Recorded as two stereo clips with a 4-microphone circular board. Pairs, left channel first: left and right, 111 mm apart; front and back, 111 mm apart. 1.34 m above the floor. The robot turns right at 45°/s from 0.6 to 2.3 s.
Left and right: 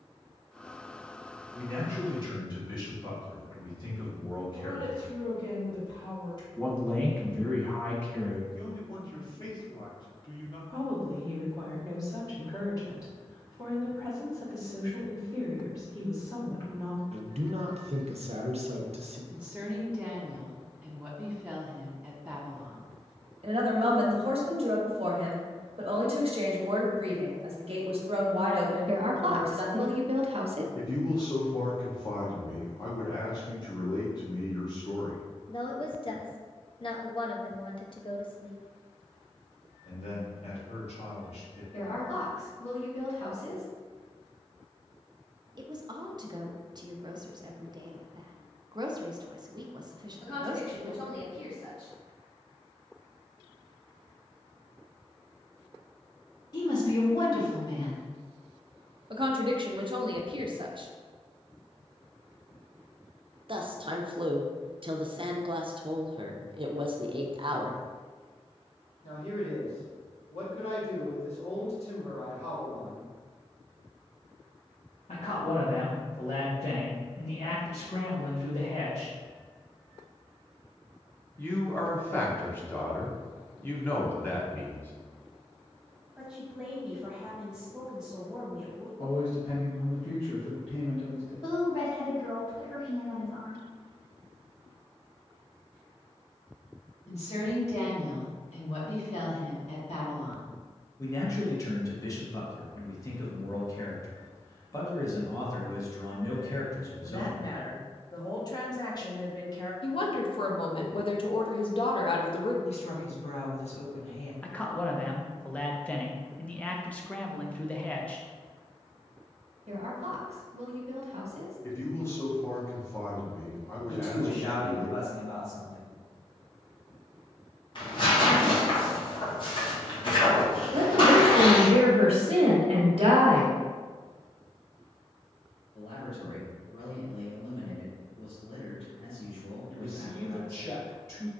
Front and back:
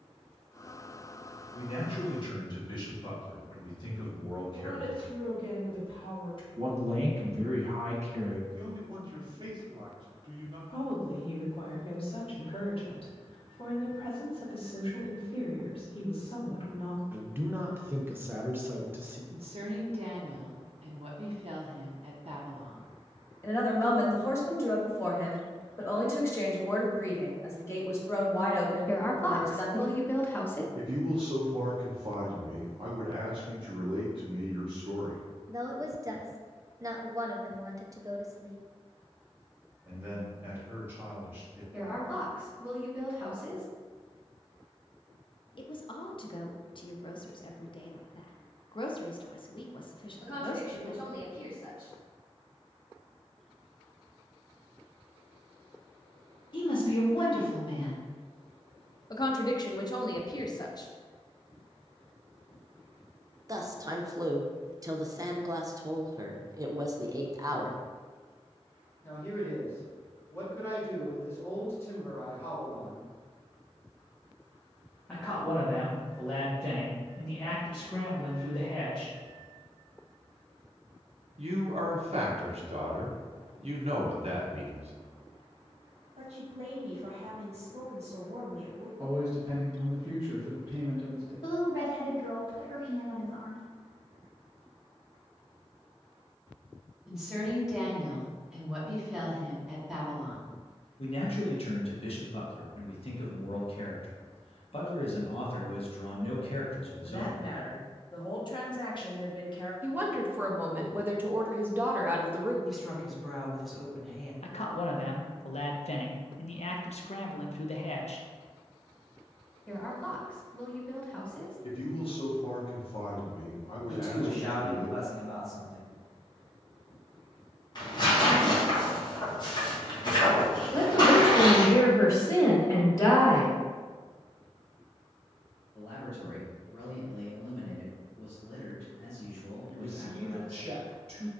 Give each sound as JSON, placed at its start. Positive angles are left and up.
{"t": 1.6, "sound": "a man speaking", "azimuth_deg": 10, "distance_m": 1.6}
{"t": 4.5, "sound": "a woman speaking", "azimuth_deg": 45, "distance_m": 1.5}
{"t": 6.6, "sound": "a man speaking", "azimuth_deg": 165, "distance_m": 1.3}
{"t": 8.5, "sound": "a man speaking", "azimuth_deg": 135, "distance_m": 1.1}
{"t": 10.7, "sound": "a woman speaking", "azimuth_deg": 30, "distance_m": 1.5}
{"t": 17.1, "sound": "a man speaking", "azimuth_deg": -110, "distance_m": 0.6}
{"t": 19.3, "sound": "a woman speaking", "azimuth_deg": -170, "distance_m": 0.6}
{"t": 23.4, "sound": "a woman speaking", "azimuth_deg": -65, "distance_m": 0.9}
{"t": 28.9, "sound": "a woman speaking", "azimuth_deg": -70, "distance_m": 0.6}
{"t": 30.8, "sound": "a man speaking", "azimuth_deg": 145, "distance_m": 0.7}
{"t": 35.5, "sound": "a woman speaking", "azimuth_deg": 125, "distance_m": 0.6}
{"t": 39.9, "sound": "a man speaking", "azimuth_deg": 110, "distance_m": 1.5}
{"t": 41.7, "sound": "a woman speaking", "azimuth_deg": 105, "distance_m": 1.4}
{"t": 45.6, "sound": "a woman speaking", "azimuth_deg": -40, "distance_m": 0.5}
{"t": 50.2, "sound": "a woman speaking", "azimuth_deg": 55, "distance_m": 1.5}
{"t": 56.5, "sound": "a woman speaking", "azimuth_deg": 40, "distance_m": 1.2}
{"t": 59.1, "sound": "a woman speaking", "azimuth_deg": -50, "distance_m": 0.5}
{"t": 63.5, "sound": "a woman speaking", "azimuth_deg": -125, "distance_m": 0.5}
{"t": 69.0, "sound": "a man speaking", "azimuth_deg": 70, "distance_m": 1.8}
{"t": 75.1, "sound": "a man speaking", "azimuth_deg": 80, "distance_m": 1.0}
{"t": 81.4, "sound": "a man speaking", "azimuth_deg": 160, "distance_m": 0.7}
{"t": 86.2, "sound": "a woman speaking", "azimuth_deg": -170, "distance_m": 0.9}
{"t": 89.0, "sound": "a man speaking", "azimuth_deg": 115, "distance_m": 1.1}
{"t": 91.4, "sound": "a woman speaking", "azimuth_deg": 55, "distance_m": 1.5}
{"t": 97.1, "sound": "a woman speaking", "azimuth_deg": 95, "distance_m": 1.4}
{"t": 101.0, "sound": "a man speaking", "azimuth_deg": 30, "distance_m": 1.0}
{"t": 107.0, "sound": "a woman speaking", "azimuth_deg": 40, "distance_m": 0.9}
{"t": 109.8, "sound": "a woman speaking", "azimuth_deg": 110, "distance_m": 0.6}
{"t": 112.7, "sound": "a woman speaking", "azimuth_deg": 90, "distance_m": 1.1}
{"t": 114.4, "sound": "a man speaking", "azimuth_deg": 15, "distance_m": 0.6}
{"t": 119.7, "sound": "a woman speaking", "azimuth_deg": -80, "distance_m": 1.0}
{"t": 121.6, "sound": "a man speaking", "azimuth_deg": 25, "distance_m": 1.0}
{"t": 123.9, "sound": "a man speaking", "azimuth_deg": 95, "distance_m": 1.2}
{"t": 127.8, "sound": "tearing paper", "azimuth_deg": 50, "distance_m": 1.1}
{"t": 130.7, "sound": "a woman speaking", "azimuth_deg": -65, "distance_m": 0.9}
{"t": 135.8, "sound": "a man speaking", "azimuth_deg": 80, "distance_m": 1.4}
{"t": 139.7, "sound": "a man speaking", "azimuth_deg": 155, "distance_m": 1.4}